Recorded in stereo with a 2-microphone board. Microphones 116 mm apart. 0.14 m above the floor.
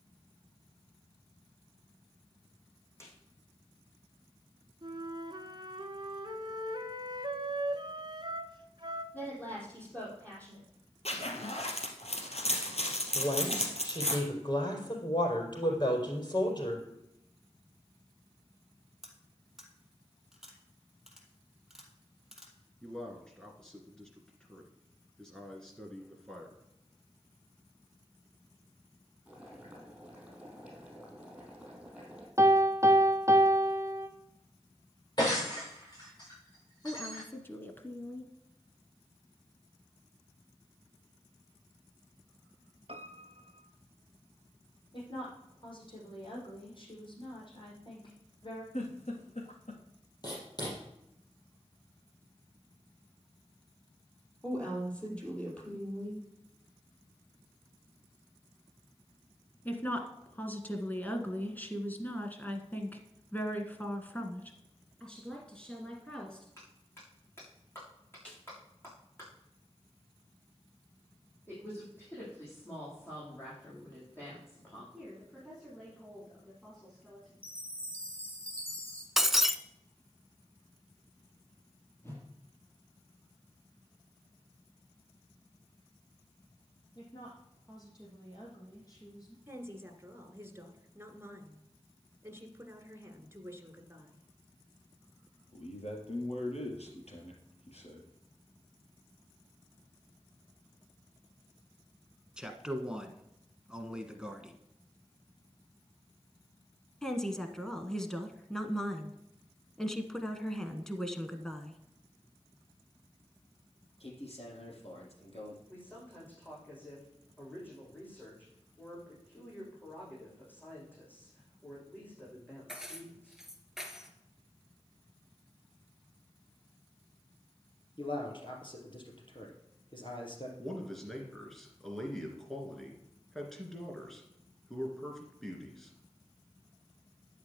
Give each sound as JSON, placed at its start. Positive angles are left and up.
{"t": 3.0, "sound": "a snare drum", "side_deg": 25, "distance_m": 3.5}
{"t": 4.8, "sound": "a flute", "side_deg": -40, "distance_m": 1.1}
{"t": 9.1, "sound": "a woman speaking", "side_deg": 15, "distance_m": 5.0}
{"t": 11.1, "sound": "a zipper", "side_deg": 60, "distance_m": 2.5}
{"t": 13.2, "sound": "a woman speaking", "side_deg": 40, "distance_m": 4.5}
{"t": 19.0, "sound": "cutlery clinking", "side_deg": -5, "distance_m": 2.5}
{"t": 22.8, "sound": "a man speaking", "side_deg": 5, "distance_m": 1.6}
{"t": 29.3, "sound": "boiling", "side_deg": -5, "distance_m": 3.5}
{"t": 32.4, "sound": "a piano", "side_deg": -25, "distance_m": 1.1}
{"t": 35.2, "sound": "breaking glass", "side_deg": 35, "distance_m": 7.5}
{"t": 36.8, "sound": "a woman speaking", "side_deg": 20, "distance_m": 1.2}
{"t": 42.9, "sound": "a piano", "side_deg": -55, "distance_m": 0.8}
{"t": 44.9, "sound": "a woman speaking", "side_deg": 45, "distance_m": 6.0}
{"t": 48.7, "sound": "a giggle", "side_deg": 75, "distance_m": 3.5}
{"t": 50.2, "sound": "writing", "side_deg": 35, "distance_m": 4.5}
{"t": 54.4, "sound": "a woman speaking", "side_deg": 10, "distance_m": 4.0}
{"t": 59.6, "sound": "a woman speaking", "side_deg": 15, "distance_m": 1.6}
{"t": 65.0, "sound": "a woman speaking", "side_deg": 10, "distance_m": 1.8}
{"t": 66.6, "sound": "a clap", "side_deg": 25, "distance_m": 7.5}
{"t": 68.2, "sound": "a snare drum", "side_deg": 10, "distance_m": 7.0}
{"t": 71.5, "sound": "a woman speaking", "side_deg": 20, "distance_m": 5.5}
{"t": 74.9, "sound": "a woman speaking", "side_deg": 0, "distance_m": 5.5}
{"t": 77.4, "sound": "a chime", "side_deg": 55, "distance_m": 2.5}
{"t": 79.2, "sound": "breaking glass", "side_deg": -5, "distance_m": 0.6}
{"t": 82.0, "sound": "a whoosh", "side_deg": 20, "distance_m": 4.5}
{"t": 87.0, "sound": "a woman speaking", "side_deg": 35, "distance_m": 6.5}
{"t": 89.5, "sound": "a woman speaking", "side_deg": -20, "distance_m": 1.7}
{"t": 95.5, "sound": "a man speaking", "side_deg": 65, "distance_m": 3.5}
{"t": 102.4, "sound": "a man speaking", "side_deg": -10, "distance_m": 1.2}
{"t": 107.0, "sound": "a woman speaking", "side_deg": 5, "distance_m": 1.1}
{"t": 114.0, "sound": "a man speaking", "side_deg": 55, "distance_m": 4.0}
{"t": 115.7, "sound": "a man speaking", "side_deg": 15, "distance_m": 8.0}
{"t": 122.7, "sound": "keys jangling", "side_deg": -5, "distance_m": 1.8}
{"t": 128.0, "sound": "a man speaking", "side_deg": 45, "distance_m": 3.0}
{"t": 130.6, "sound": "a man speaking", "side_deg": 5, "distance_m": 2.5}